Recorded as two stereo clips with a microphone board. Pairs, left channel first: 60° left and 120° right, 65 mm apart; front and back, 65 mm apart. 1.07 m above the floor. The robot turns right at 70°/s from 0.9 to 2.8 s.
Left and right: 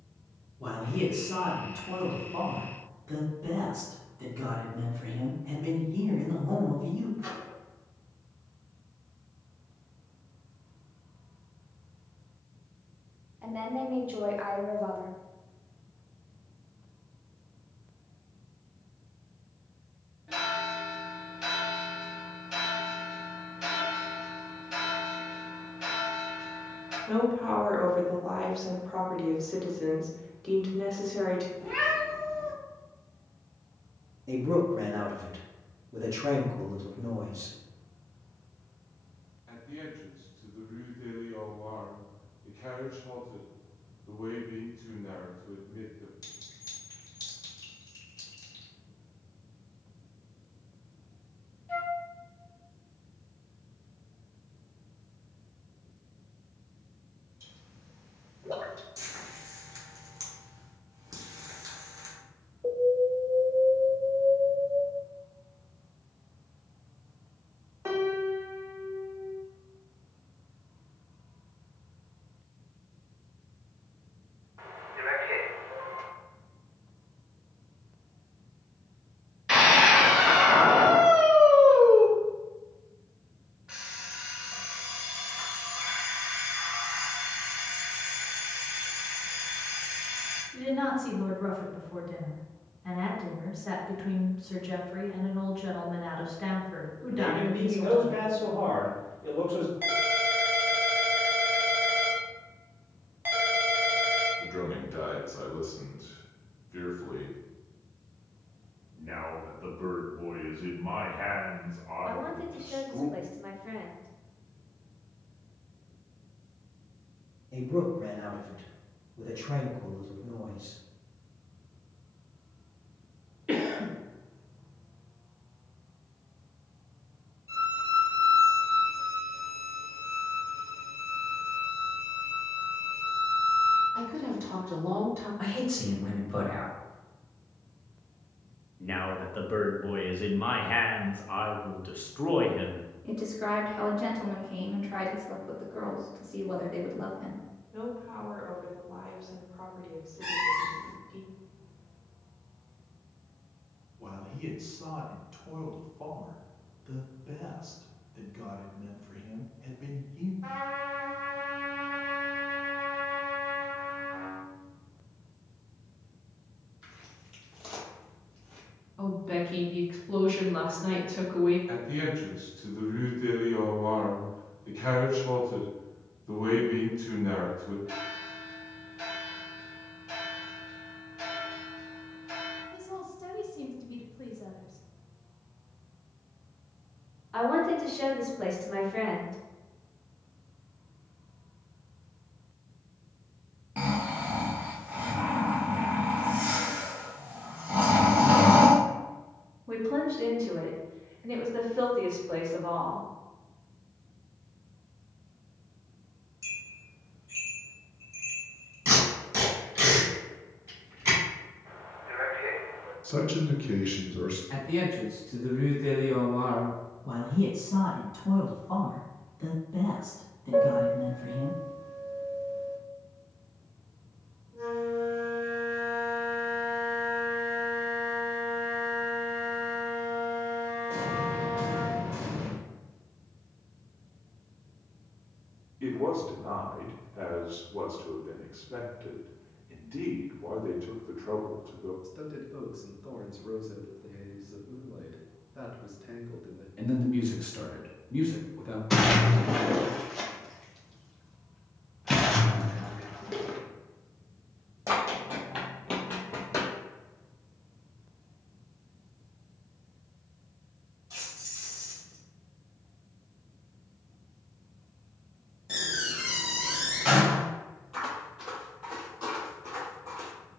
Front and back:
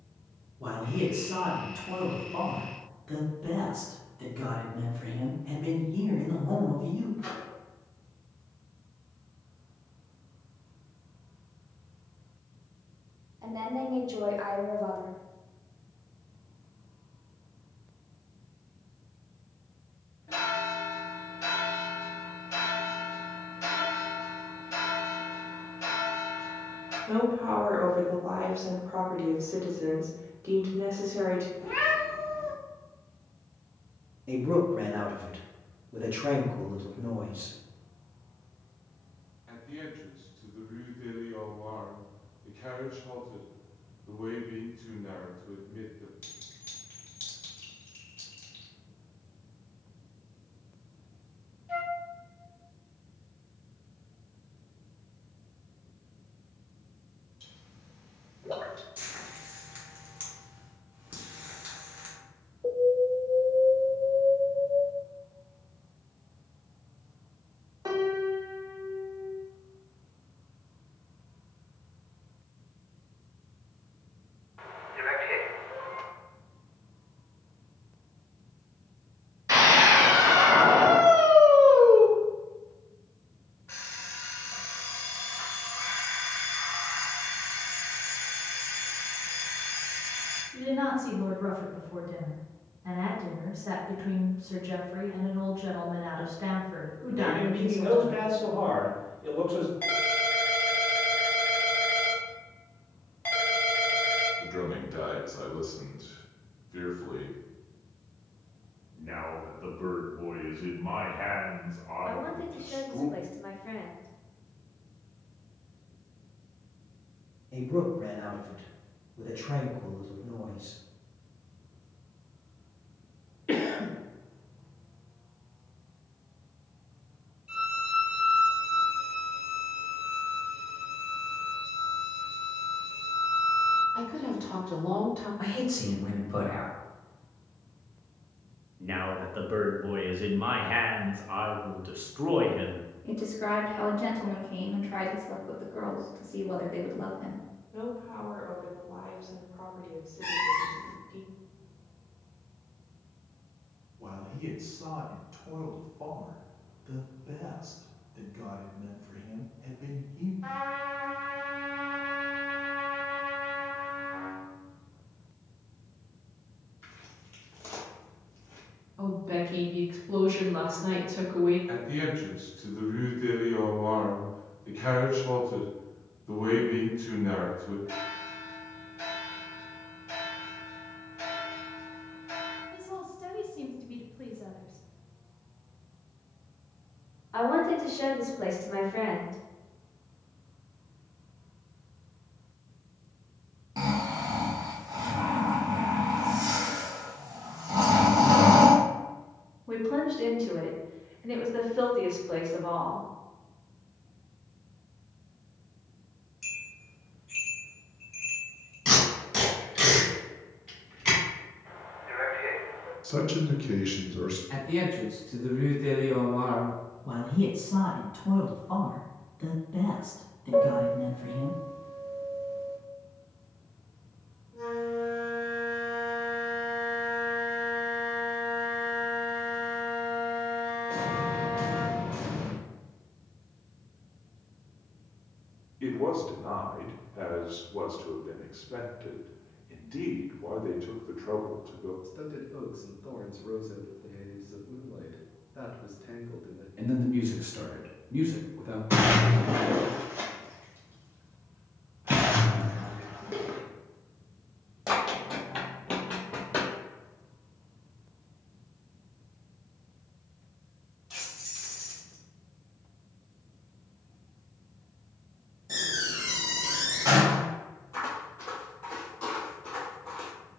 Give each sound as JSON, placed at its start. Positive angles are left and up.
{"t": 0.6, "sound": "a man speaking", "azimuth_deg": 145, "distance_m": 1.5}
{"t": 7.2, "sound": "a microwave", "azimuth_deg": -75, "distance_m": 1.8}
{"t": 13.4, "sound": "a woman speaking", "azimuth_deg": 175, "distance_m": 0.7}
{"t": 20.3, "sound": "a bell", "azimuth_deg": -40, "distance_m": 1.0}
{"t": 27.1, "sound": "a woman speaking", "azimuth_deg": 145, "distance_m": 1.0}
{"t": 31.6, "sound": "a cat meowing", "azimuth_deg": -35, "distance_m": 1.6}
{"t": 34.3, "sound": "a man speaking", "azimuth_deg": -120, "distance_m": 0.7}
{"t": 39.5, "sound": "a man speaking", "azimuth_deg": 75, "distance_m": 1.5}
{"t": 46.2, "sound": "a clink", "azimuth_deg": 65, "distance_m": 1.5}
{"t": 51.7, "sound": "a flute", "azimuth_deg": 115, "distance_m": 0.7}
{"t": 57.4, "sound": "a pop", "azimuth_deg": -80, "distance_m": 1.9}
{"t": 59.0, "sound": "frying", "azimuth_deg": -115, "distance_m": 0.9}
{"t": 62.6, "sound": "an alarm", "azimuth_deg": -70, "distance_m": 1.8}
{"t": 67.8, "sound": "a piano", "azimuth_deg": -165, "distance_m": 0.5}
{"t": 74.6, "sound": "a man speaking", "azimuth_deg": -80, "distance_m": 0.7}
{"t": 79.5, "sound": "a scream", "azimuth_deg": 155, "distance_m": 1.0}
{"t": 83.7, "sound": "an alarm clock", "azimuth_deg": -45, "distance_m": 0.7}
{"t": 90.5, "sound": "a woman speaking", "azimuth_deg": 150, "distance_m": 1.3}
{"t": 97.1, "sound": "a man speaking", "azimuth_deg": -90, "distance_m": 1.9}
{"t": 99.8, "sound": "a ringtone", "azimuth_deg": -60, "distance_m": 0.7}
{"t": 104.4, "sound": "a man speaking", "azimuth_deg": 15, "distance_m": 0.8}
{"t": 109.0, "sound": "a man speaking", "azimuth_deg": -85, "distance_m": 1.1}
{"t": 112.0, "sound": "a woman speaking", "azimuth_deg": -60, "distance_m": 0.7}
{"t": 117.5, "sound": "a man speaking", "azimuth_deg": 65, "distance_m": 1.5}
{"t": 123.5, "sound": "a cough", "azimuth_deg": -55, "distance_m": 0.5}
{"t": 127.5, "sound": "a violin", "azimuth_deg": -105, "distance_m": 0.6}
{"t": 133.9, "sound": "a woman speaking", "azimuth_deg": -75, "distance_m": 1.8}
{"t": 135.4, "sound": "a man speaking", "azimuth_deg": -20, "distance_m": 1.2}
{"t": 138.8, "sound": "a man speaking", "azimuth_deg": 125, "distance_m": 0.6}
{"t": 143.0, "sound": "a woman speaking", "azimuth_deg": -40, "distance_m": 1.8}
{"t": 147.7, "sound": "a woman speaking", "azimuth_deg": -50, "distance_m": 1.9}
{"t": 150.2, "sound": "a cat meowing", "azimuth_deg": -40, "distance_m": 1.9}
{"t": 154.0, "sound": "a man speaking", "azimuth_deg": 155, "distance_m": 1.3}
{"t": 160.4, "sound": "a trumpet", "azimuth_deg": -105, "distance_m": 1.2}
{"t": 166.8, "sound": "footsteps", "azimuth_deg": -50, "distance_m": 1.7}
{"t": 169.0, "sound": "a woman speaking", "azimuth_deg": 135, "distance_m": 0.8}
{"t": 171.7, "sound": "a man speaking", "azimuth_deg": 50, "distance_m": 1.4}
{"t": 177.8, "sound": "a bell", "azimuth_deg": -45, "distance_m": 2.0}
{"t": 182.7, "sound": "a woman speaking", "azimuth_deg": 70, "distance_m": 0.7}
{"t": 187.3, "sound": "a woman speaking", "azimuth_deg": -20, "distance_m": 1.1}
{"t": 193.8, "sound": "snoring", "azimuth_deg": 175, "distance_m": 0.7}
{"t": 199.7, "sound": "a woman speaking", "azimuth_deg": -100, "distance_m": 1.8}
{"t": 206.4, "sound": "a bell", "azimuth_deg": -90, "distance_m": 1.1}
{"t": 208.8, "sound": "tape being pulled", "azimuth_deg": -80, "distance_m": 1.9}
{"t": 211.7, "sound": "a man speaking", "azimuth_deg": -110, "distance_m": 1.4}
{"t": 213.0, "sound": "a man speaking", "azimuth_deg": 65, "distance_m": 0.6}
{"t": 214.5, "sound": "a man speaking", "azimuth_deg": 60, "distance_m": 1.6}
{"t": 217.0, "sound": "a man speaking", "azimuth_deg": 60, "distance_m": 1.7}
{"t": 220.5, "sound": "a piano", "azimuth_deg": -80, "distance_m": 1.4}
{"t": 224.5, "sound": "a flute", "azimuth_deg": -80, "distance_m": 1.1}
{"t": 230.9, "sound": "an explosion", "azimuth_deg": -70, "distance_m": 1.6}
{"t": 235.8, "sound": "a man speaking", "azimuth_deg": -70, "distance_m": 1.6}
{"t": 242.0, "sound": "a man speaking", "azimuth_deg": -40, "distance_m": 0.8}
{"t": 246.8, "sound": "a man speaking", "azimuth_deg": 130, "distance_m": 0.9}
{"t": 248.9, "sound": "a splash", "azimuth_deg": 145, "distance_m": 0.6}
{"t": 254.9, "sound": "running footsteps", "azimuth_deg": -100, "distance_m": 1.8}
{"t": 261.1, "sound": "keys jangling", "azimuth_deg": -90, "distance_m": 1.3}
{"t": 265.7, "sound": "a door slam", "azimuth_deg": 160, "distance_m": 1.0}
{"t": 267.9, "sound": "footsteps", "azimuth_deg": -35, "distance_m": 2.0}